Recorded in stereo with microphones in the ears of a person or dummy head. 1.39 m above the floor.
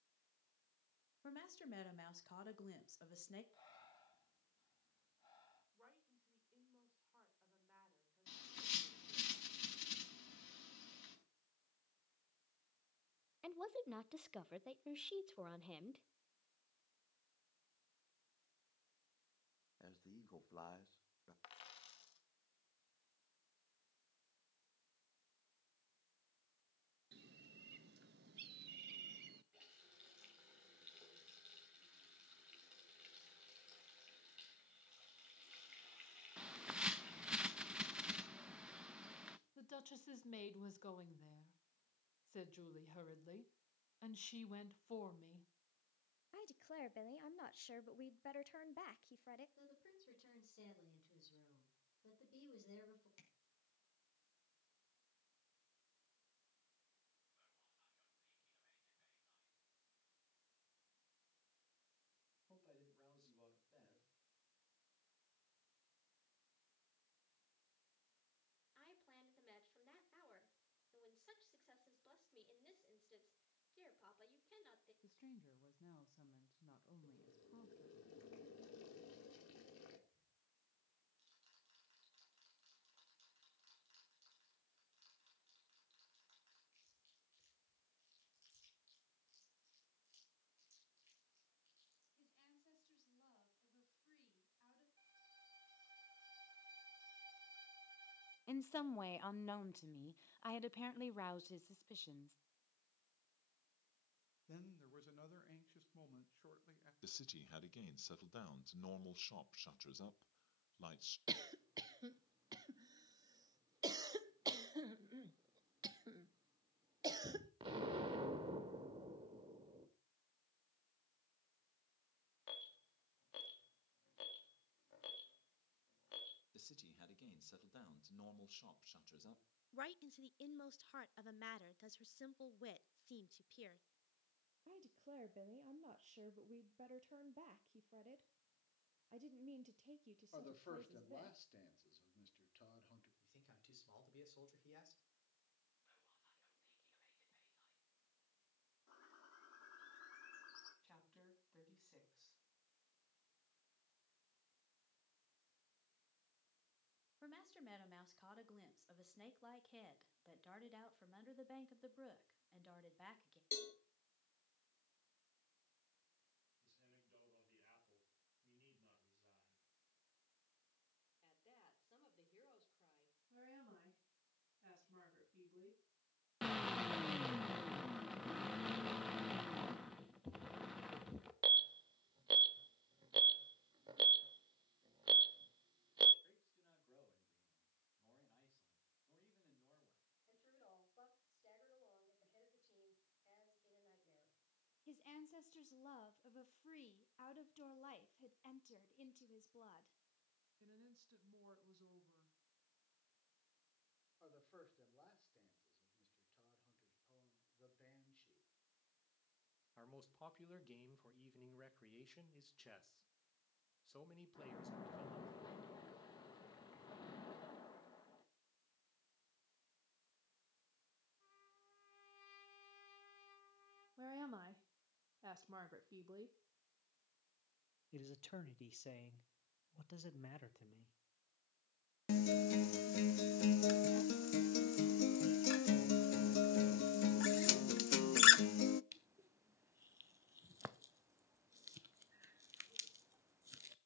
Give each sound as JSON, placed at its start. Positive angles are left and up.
{"t": 1.2, "sound": "a woman speaking", "side_deg": 50, "distance_m": 1.7}
{"t": 3.5, "sound": "breathing", "side_deg": 20, "distance_m": 2.0}
{"t": 5.7, "sound": "a woman speaking", "side_deg": -10, "distance_m": 4.0}
{"t": 8.3, "sound": "a bird", "side_deg": 65, "distance_m": 6.5}
{"t": 13.4, "sound": "a woman speaking", "side_deg": -5, "distance_m": 0.7}
{"t": 19.8, "sound": "a man speaking", "side_deg": 15, "distance_m": 1.3}
{"t": 21.4, "sound": "a dropped coin", "side_deg": 25, "distance_m": 0.8}
{"t": 27.1, "sound": "a bird", "side_deg": -55, "distance_m": 0.6}
{"t": 29.5, "sound": "a running tap", "side_deg": -10, "distance_m": 4.5}
{"t": 36.4, "sound": "a bird", "side_deg": -10, "distance_m": 0.7}
{"t": 39.6, "sound": "a woman speaking", "side_deg": 35, "distance_m": 1.5}
{"t": 46.3, "sound": "a woman speaking", "side_deg": 45, "distance_m": 0.8}
{"t": 49.6, "sound": "a woman speaking", "side_deg": 80, "distance_m": 4.5}
{"t": 53.2, "sound": "tapping", "side_deg": 70, "distance_m": 5.5}
{"t": 57.4, "sound": "whispering", "side_deg": -5, "distance_m": 9.0}
{"t": 62.5, "sound": "a man speaking", "side_deg": 0, "distance_m": 9.0}
{"t": 68.8, "sound": "a woman speaking", "side_deg": 0, "distance_m": 5.5}
{"t": 75.0, "sound": "a woman speaking", "side_deg": 50, "distance_m": 1.1}
{"t": 77.0, "sound": "boiling", "side_deg": 75, "distance_m": 2.5}
{"t": 80.1, "sound": "ticking", "side_deg": -35, "distance_m": 7.5}
{"t": 86.7, "sound": "chewing", "side_deg": -15, "distance_m": 7.0}
{"t": 92.2, "sound": "a woman speaking", "side_deg": 60, "distance_m": 6.5}
{"t": 95.0, "sound": "a violin", "side_deg": -25, "distance_m": 3.0}
{"t": 98.5, "sound": "a woman speaking", "side_deg": 10, "distance_m": 0.6}
{"t": 104.5, "sound": "a man speaking", "side_deg": 45, "distance_m": 1.8}
{"t": 107.0, "sound": "a man speaking", "side_deg": 85, "distance_m": 0.9}
{"t": 111.3, "sound": "a cough", "side_deg": -25, "distance_m": 0.9}
{"t": 117.6, "sound": "an explosion", "side_deg": -30, "distance_m": 1.7}
{"t": 122.5, "sound": "an alarm", "side_deg": 60, "distance_m": 2.5}
{"t": 126.5, "sound": "a man speaking", "side_deg": 85, "distance_m": 1.9}
{"t": 129.7, "sound": "a woman speaking", "side_deg": 50, "distance_m": 0.5}
{"t": 134.7, "sound": "a woman speaking", "side_deg": -35, "distance_m": 0.9}
{"t": 140.3, "sound": "a man speaking", "side_deg": 40, "distance_m": 2.5}
{"t": 143.2, "sound": "a man speaking", "side_deg": 80, "distance_m": 5.5}
{"t": 145.8, "sound": "whispering", "side_deg": 10, "distance_m": 2.5}
{"t": 148.9, "sound": "a bird", "side_deg": 70, "distance_m": 4.0}
{"t": 150.8, "sound": "a woman speaking", "side_deg": 0, "distance_m": 9.0}
{"t": 157.2, "sound": "a woman speaking", "side_deg": -5, "distance_m": 2.5}
{"t": 163.5, "sound": "a cowbell", "side_deg": 10, "distance_m": 2.5}
{"t": 166.6, "sound": "a man speaking", "side_deg": -60, "distance_m": 9.5}
{"t": 171.2, "sound": "a woman speaking", "side_deg": 25, "distance_m": 4.0}
{"t": 173.3, "sound": "a woman speaking", "side_deg": -60, "distance_m": 8.0}
{"t": 176.4, "sound": "a drill", "side_deg": -5, "distance_m": 1.3}
{"t": 181.4, "sound": "an alarm", "side_deg": -30, "distance_m": 0.5}
{"t": 186.2, "sound": "a man speaking", "side_deg": 5, "distance_m": 10.0}
{"t": 190.3, "sound": "a woman speaking", "side_deg": 30, "distance_m": 7.0}
{"t": 194.9, "sound": "a woman speaking", "side_deg": 35, "distance_m": 1.0}
{"t": 200.6, "sound": "a woman speaking", "side_deg": -85, "distance_m": 1.8}
{"t": 204.2, "sound": "a man speaking", "side_deg": 0, "distance_m": 4.5}
{"t": 209.8, "sound": "a man speaking", "side_deg": 0, "distance_m": 1.6}
{"t": 214.3, "sound": "a splash", "side_deg": 20, "distance_m": 1.7}
{"t": 221.2, "sound": "a trumpet", "side_deg": 60, "distance_m": 6.0}
{"t": 224.0, "sound": "a woman speaking", "side_deg": -25, "distance_m": 0.9}
{"t": 227.9, "sound": "a man speaking", "side_deg": 30, "distance_m": 0.9}
{"t": 232.1, "sound": "a guitar", "side_deg": 60, "distance_m": 0.5}
{"t": 238.9, "sound": "crushing", "side_deg": -15, "distance_m": 0.6}